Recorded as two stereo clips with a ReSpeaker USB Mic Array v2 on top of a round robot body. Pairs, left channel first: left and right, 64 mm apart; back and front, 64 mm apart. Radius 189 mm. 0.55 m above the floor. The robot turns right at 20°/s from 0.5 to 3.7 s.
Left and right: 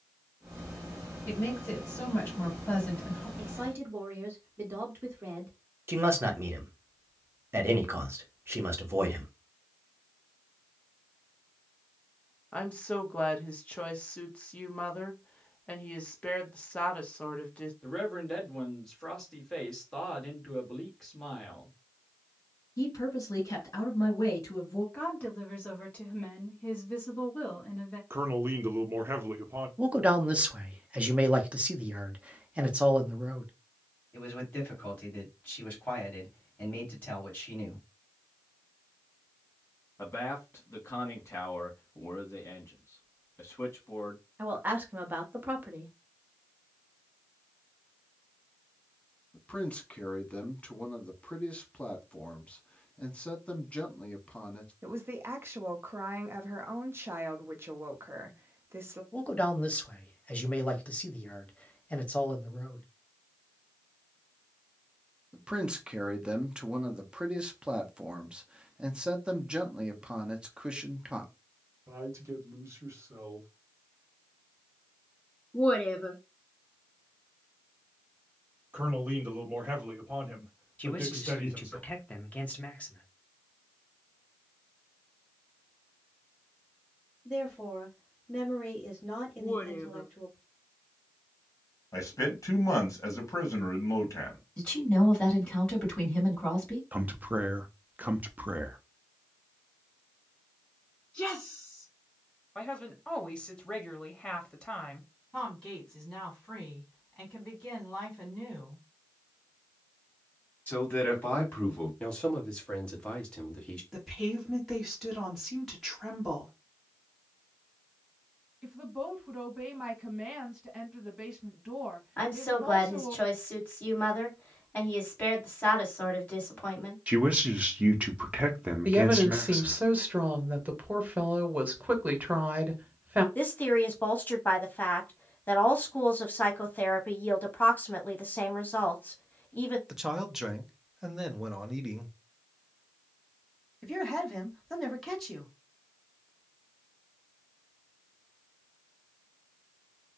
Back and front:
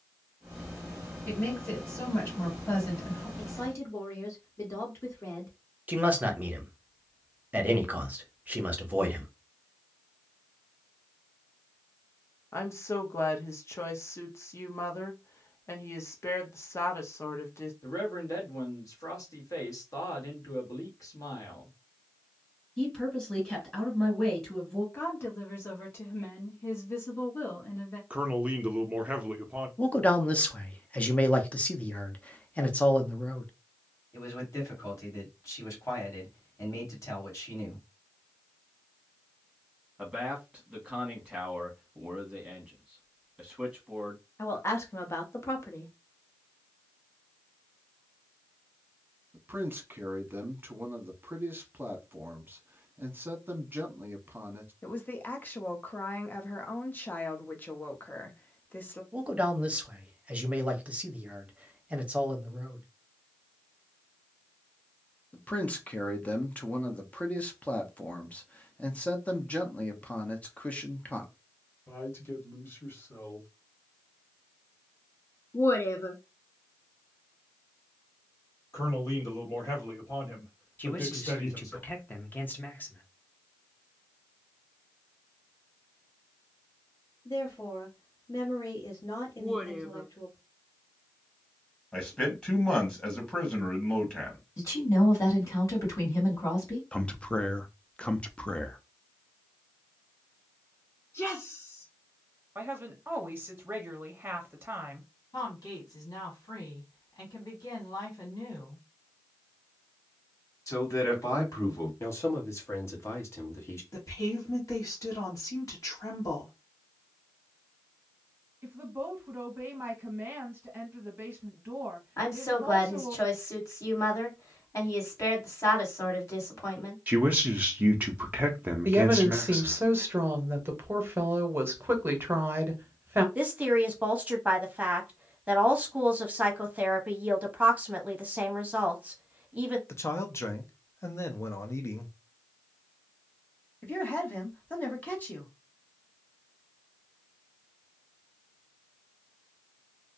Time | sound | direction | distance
1.3 | a woman speaking | 110° left | 1.7 m
3.4 | a woman speaking | 150° right | 1.1 m
5.9 | a man speaking | 55° right | 0.9 m
12.5 | a woman speaking | 155° left | 0.9 m
17.8 | a man speaking | 170° left | 1.3 m
22.8 | a woman speaking | 100° left | 1.7 m
24.9 | a woman speaking | 145° left | 1.1 m
28.1 | a man speaking | 60° right | 0.7 m
29.8 | a man speaking | 140° right | 0.8 m
34.1 | a man speaking | 150° left | 1.6 m
40.0 | a man speaking | 80° left | 1.2 m
44.4 | a woman speaking | 145° right | 0.9 m
49.3 | a man speaking | 30° left | 1.0 m
54.8 | a woman speaking | 130° right | 0.8 m
59.1 | a man speaking | 45° left | 1.0 m
65.3 | a man speaking | 145° right | 0.8 m
71.9 | a man speaking | 130° right | 1.3 m
75.5 | a woman speaking | 160° left | 0.7 m
78.7 | a man speaking | 155° right | 1.2 m
80.8 | a man speaking | 140° left | 0.9 m
87.2 | a woman speaking | 165° left | 1.3 m
89.4 | a woman speaking | 90° left | 0.6 m
91.9 | a man speaking | 105° left | 1.5 m
94.6 | a woman speaking | 160° left | 1.9 m
96.9 | a man speaking | 125° right | 0.6 m
101.1 | a woman speaking | 160° left | 1.5 m
102.5 | a woman speaking | 25° left | 0.9 m
105.3 | a woman speaking | 165° left | 1.7 m
110.7 | a man speaking | 150° left | 1.6 m
112.0 | a man speaking | 160° left | 1.3 m
113.9 | a woman speaking | 175° left | 1.2 m
118.6 | a woman speaking | 20° right | 1.4 m
122.2 | a woman speaking | 150° left | 1.7 m
127.1 | a man speaking | 40° right | 0.7 m
128.8 | a woman speaking | 35° right | 1.0 m
133.3 | a woman speaking | 50° left | 0.9 m
139.9 | a man speaking | 170° right | 0.7 m
143.8 | a man speaking | 170° left | 1.2 m